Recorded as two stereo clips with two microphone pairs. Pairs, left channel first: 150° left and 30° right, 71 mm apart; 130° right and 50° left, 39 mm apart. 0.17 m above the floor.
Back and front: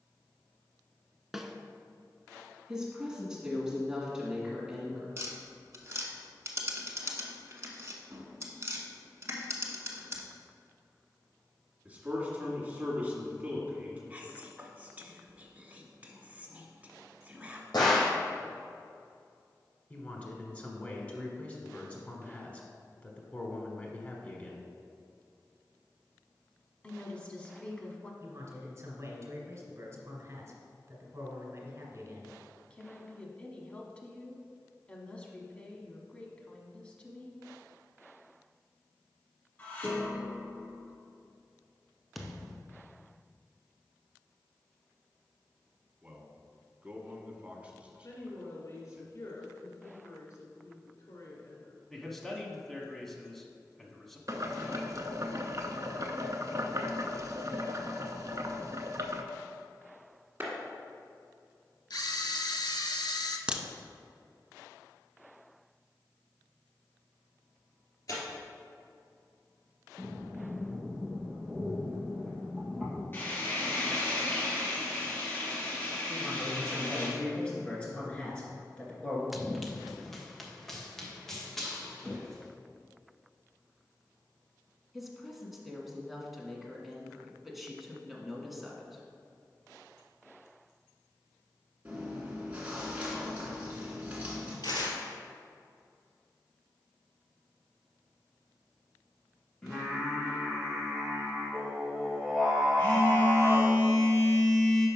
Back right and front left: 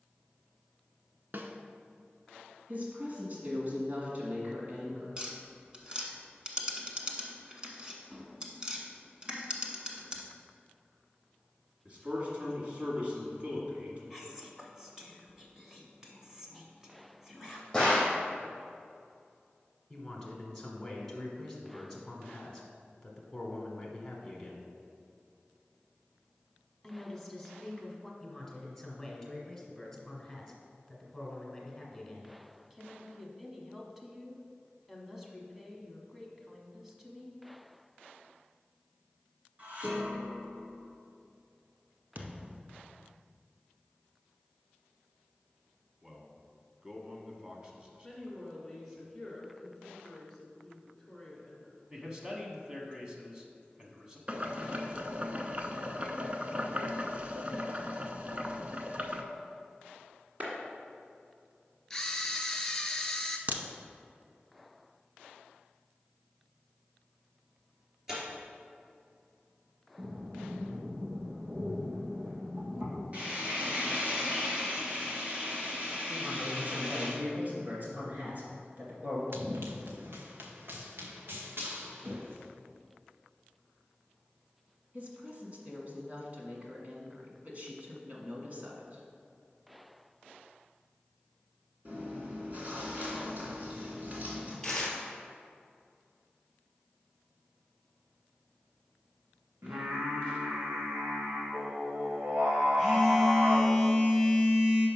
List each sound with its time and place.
1.3 s a snare drum: 55° left, 0.7 m
2.7 s a woman speaking: 45° left, 2.0 m
5.2 s tapping: 10° right, 1.0 m
11.8 s a man speaking: 20° left, 1.8 m
14.1 s whispering: 15° right, 1.1 m
17.7 s a gunshot: 150° left, 2.5 m
19.9 s a man speaking: 155° left, 1.2 m
26.8 s a woman speaking: 155° left, 1.0 m
28.2 s a man speaking: 45° right, 1.6 m
32.7 s a woman speaking: 115° left, 1.1 m
39.6 s dishes clattering: 90° left, 1.7 m
42.1 s a thud: 60° left, 0.7 m
46.0 s a man speaking: 10° left, 1.0 m
48.0 s a woman speaking: 140° left, 1.9 m
51.9 s a man speaking: 75° left, 1.1 m
54.3 s boiling: straight ahead, 0.6 m
60.4 s a clap: 15° left, 1.8 m
61.9 s a camera shutter: 150° left, 0.6 m
63.5 s a crack: 45° left, 0.6 m
68.1 s tearing paper: 125° left, 2.5 m
70.0 s breathing: 65° left, 2.5 m
73.1 s frying: 95° left, 2.5 m
76.1 s a man speaking: 80° left, 2.5 m
79.3 s running footsteps: 60° left, 0.5 m; by 82.5 s 65° left, 3.5 m
84.9 s a woman speaking: 60° left, 1.4 m
91.8 s chewing: 30° left, 2 m
94.6 s tearing paper: 150° left, 1.3 m
99.6 s singing: 70° left, 2 m
102.8 s a phone buzzing: 125° left, 1.7 m